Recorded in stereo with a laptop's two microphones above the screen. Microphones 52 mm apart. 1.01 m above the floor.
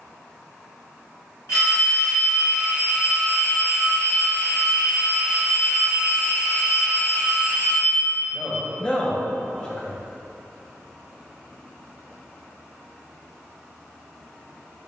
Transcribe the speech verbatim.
No, no, she cried.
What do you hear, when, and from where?
1.5 s a phone ringing: 85° left, 1.8 m
8.3 s a man speaking: 20° left (ahead or behind), 0.8 m